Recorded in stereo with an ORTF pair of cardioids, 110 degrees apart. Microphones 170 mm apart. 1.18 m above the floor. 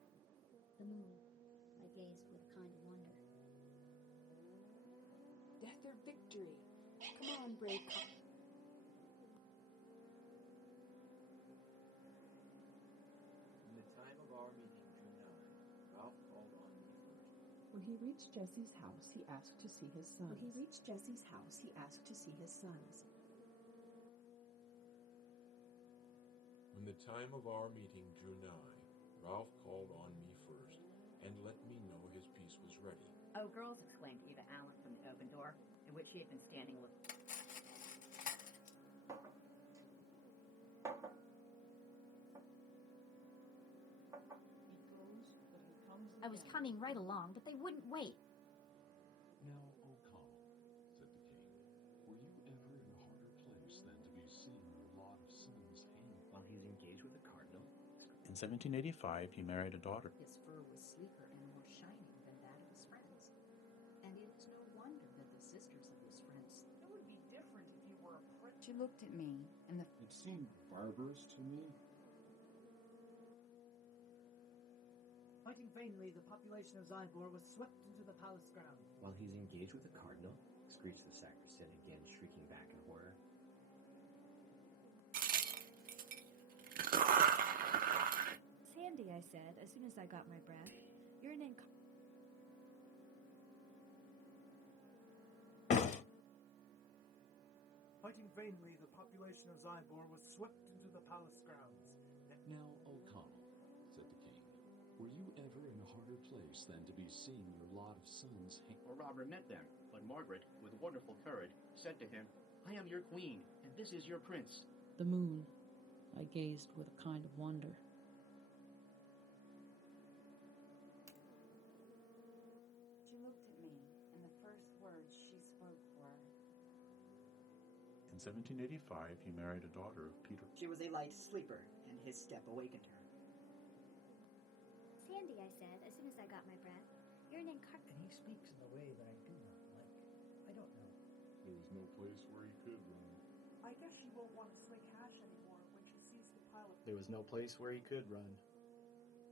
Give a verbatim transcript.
The moon, I gazed with a kind of wonder. Death or victory? Come on, brave cock. When the time of our meeting drew nigh, Ralph called on me first. When he reached Jesse's house, he asked to see his sons. When he reached Jesse's house, he asked to see his sons. When the time of our meeting drew nigh, Ralph called on me first, and let me know his piece was ready. Oh, girls, exclaimed Eva Allen from the open door, in which she had been standing with... He goes, but he comes again. I was coming right along, but they wouldn't wait. Now, O'Connell, said the king, were you ever in a harder place than to be seeing your lot of sons hanging while he was engaged with the cardinal? In seventeen eighty-five, he married a daughter. His fur was sleeker and more shining than that of his friends. And it is no wonder that the sisters of his friends... It would be different if you were a prince. She looked at me, and the... It seemed barbarous to me. Fighting vainly, the population of Zybor was swept into the palace grounds. While he's engaged with the cardinal, screeched the sacristan again, shrieking back in horror. Sandy, I said, as soon as I got my breath. You're an inc... Fighting vainly, the population of Zybor was swept into the palace grounds. Now, O'Connell, said the king, were you ever in a harder place than to be seeing your lot of sons hang... Or Robert met them, but Margaret, with wonderful courage, said to him, I am your queen, and this is your prince. The moon, I gazed with a kind of wonder. She looked at me, and the first words she spoke were... In seventeen eighty-five, he married a daughter of Peter. She was a light sleeper, and his step awakened her. Sandy, I said, as soon as I got my breath, you're an incarnate... And he speaks in a way that I do not like. I don't know. There was no place where he could run. I guess she won't want to swing hash anymore when she sees the pile of... There was no place where he could run.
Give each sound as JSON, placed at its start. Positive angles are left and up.
{"t": 0.8, "sound": "a woman speaking", "azimuth_deg": 40, "distance_m": 1.4}
{"t": 5.6, "sound": "a woman speaking", "azimuth_deg": 25, "distance_m": 1.2}
{"t": 7.0, "sound": "a squeak", "azimuth_deg": -50, "distance_m": 0.8}
{"t": 13.6, "sound": "a man speaking", "azimuth_deg": -30, "distance_m": 1.5}
{"t": 17.7, "sound": "a woman speaking", "azimuth_deg": -25, "distance_m": 0.8}
{"t": 20.3, "sound": "a woman speaking", "azimuth_deg": -20, "distance_m": 1.3}
{"t": 26.7, "sound": "a man speaking", "azimuth_deg": 30, "distance_m": 1.3}
{"t": 33.3, "sound": "a woman speaking", "azimuth_deg": 10, "distance_m": 0.8}
{"t": 37.0, "sound": "cutlery clinking", "azimuth_deg": 50, "distance_m": 0.7}
{"t": 39.1, "sound": "a clink", "azimuth_deg": -20, "distance_m": 1.1}
{"t": 44.7, "sound": "a woman speaking", "azimuth_deg": -35, "distance_m": 1.8}
{"t": 46.2, "sound": "a woman speaking", "azimuth_deg": 25, "distance_m": 0.8}
{"t": 49.4, "sound": "a man speaking", "azimuth_deg": 10, "distance_m": 2.0}
{"t": 56.3, "sound": "a man speaking", "azimuth_deg": 10, "distance_m": 1.2}
{"t": 58.2, "sound": "a man speaking", "azimuth_deg": 40, "distance_m": 0.6}
{"t": 60.2, "sound": "a woman speaking", "azimuth_deg": 65, "distance_m": 0.9}
{"t": 66.8, "sound": "a woman speaking", "azimuth_deg": -20, "distance_m": 2.0}
{"t": 68.6, "sound": "a woman speaking", "azimuth_deg": 50, "distance_m": 0.8}
{"t": 70.0, "sound": "a man speaking", "azimuth_deg": -40, "distance_m": 1.8}
{"t": 75.5, "sound": "a man speaking", "azimuth_deg": 25, "distance_m": 1.7}
{"t": 79.0, "sound": "a man speaking", "azimuth_deg": -30, "distance_m": 0.9}
{"t": 85.1, "sound": "a crack", "azimuth_deg": -60, "distance_m": 0.7}
{"t": 88.7, "sound": "a woman speaking", "azimuth_deg": -45, "distance_m": 0.5}
{"t": 90.7, "sound": "whispering", "azimuth_deg": -10, "distance_m": 0.8}
{"t": 95.7, "sound": "a door slam", "azimuth_deg": 45, "distance_m": 1.2}
{"t": 98.0, "sound": "a man speaking", "azimuth_deg": 15, "distance_m": 1.1}
{"t": 102.5, "sound": "a man speaking", "azimuth_deg": -30, "distance_m": 1.0}
{"t": 108.8, "sound": "a man speaking", "azimuth_deg": 5, "distance_m": 1.3}
{"t": 115.0, "sound": "a woman speaking", "azimuth_deg": -35, "distance_m": 0.7}
{"t": 121.1, "sound": "a crack", "azimuth_deg": -20, "distance_m": 2.0}
{"t": 123.1, "sound": "a woman speaking", "azimuth_deg": 15, "distance_m": 2.0}
{"t": 128.1, "sound": "a man speaking", "azimuth_deg": 5, "distance_m": 0.7}
{"t": 130.6, "sound": "a man speaking", "azimuth_deg": -35, "distance_m": 2.0}
{"t": 135.0, "sound": "a woman speaking", "azimuth_deg": 60, "distance_m": 0.8}
{"t": 137.9, "sound": "a man speaking", "azimuth_deg": 60, "distance_m": 1.1}
{"t": 141.4, "sound": "a man speaking", "azimuth_deg": -30, "distance_m": 0.9}
{"t": 143.6, "sound": "a woman speaking", "azimuth_deg": 15, "distance_m": 2.0}
{"t": 146.8, "sound": "a man speaking", "azimuth_deg": 20, "distance_m": 1.3}